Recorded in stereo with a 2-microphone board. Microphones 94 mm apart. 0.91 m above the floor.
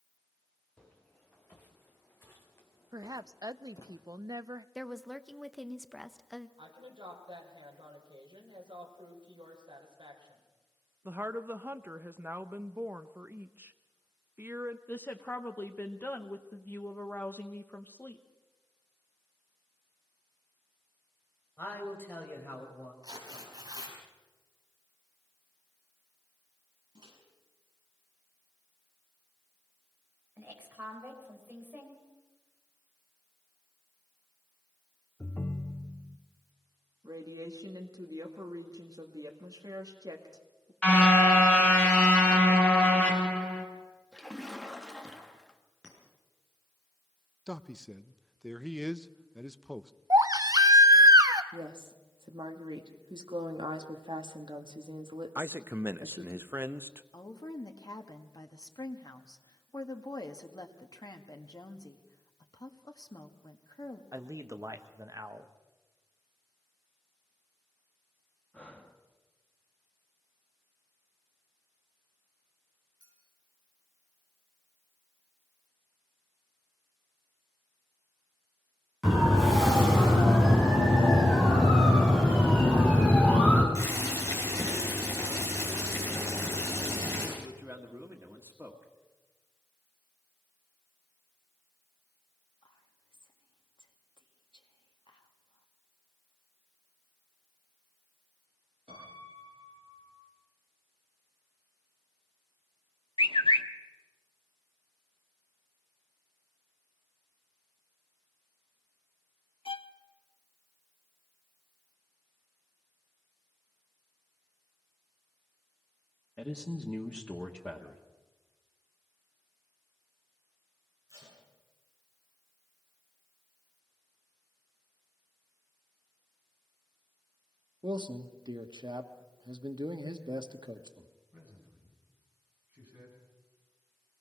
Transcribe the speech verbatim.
Perhaps ugly people never... There was lurking within his breast a... I can adopt that hand on occasion, as I'll prove to your satisfaction. The heart of the hunter has now been born for each. Fear and... This had probably been done with the view of arousing me from sleep. I will tell you how it was. An ex-convict from Sing Sing? Radiation into the upper regions of the atmosphere is checked. Stop, he said. There he is, at his post. Yes, said Marguerite, whose glowing eyes were fastened on Suzanne's lips. Isaac Comenius and his friends... T- Over in the cabin by the spring house, where the boys had left the tramp and Jonesy, a puff of smoke went curling. I lead the life of an owl. Edison's new storage battery. Wilson, dear chap, has been doing his best to coach them. She said,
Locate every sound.
0.8 s footsteps: 15° left (ahead or behind), 3.5 m; by 3.9 s 40° left (ahead or behind), 3 m
2.9 s a woman speaking: 40° right (ahead or behind), 0.5 m
4.8 s a woman speaking: 5° right (ahead or behind), 0.8 m
6.6 s a woman speaking: 55° right (ahead or behind), 4 m
11.1 s a woman speaking: 20° right (ahead or behind), 0.6 m
14.9 s a woman speaking: 20° left (ahead or behind), 0.9 m
21.6 s a man speaking: 20° left (ahead or behind), 4 m
23.0 s tearing paper: 40° right (ahead or behind), 4.5 m
26.9 s a microwave: 50° right (ahead or behind), 7.5 m
30.4 s a woman speaking: 20° right (ahead or behind), 4.5 m
35.2 s a ringtone: 20° left (ahead or behind), 0.7 m
37.0 s a woman speaking: 40° right (ahead or behind), 1.9 m
40.8 s a car horn: 15° left (ahead or behind), 4 m
44.1 s a splash: 5° left (ahead or behind), 1.8 m
45.8 s a clink: 5° right (ahead or behind), 6 m
47.5 s a man speaking: 5° right (ahead or behind), 0.5 m
50.1 s a baby crying: 40° right (ahead or behind), 0.8 m
51.5 s a woman speaking: 60° right (ahead or behind), 1.7 m
55.4 s a man speaking: 25° right (ahead or behind), 0.7 m
57.1 s a woman speaking: 45° left (ahead or behind), 1.5 m
64.1 s a man speaking: 35° right (ahead or behind), 1.1 m
68.5 s breathing: 15° left (ahead or behind), 1.7 m
73.0 s a clink: 10° right (ahead or behind), 7 m
79.0 s a siren: 5° left (ahead or behind), 8 m; by 83.7 s 15° left (ahead or behind), 5 m
83.8 s boiling: 30° left (ahead or behind), 10 m
87.4 s a man speaking: 25° right (ahead or behind), 1.6 m
92.6 s whispering: 60° left (ahead or behind), 2 m
98.9 s a piano: 75° right (ahead or behind), 8 m
103.2 s a bird: 65° left (ahead or behind), 0.8 m
109.7 s a violin: 75° left (ahead or behind), 0.6 m
116.4 s a man speaking: 15° left (ahead or behind), 1.4 m
121.1 s tape being pulled: 35° right (ahead or behind), 10 m
127.8 s a man speaking: 55° right (ahead or behind), 1.3 m
131.3 s a man speaking: 15° right (ahead or behind), 9.5 m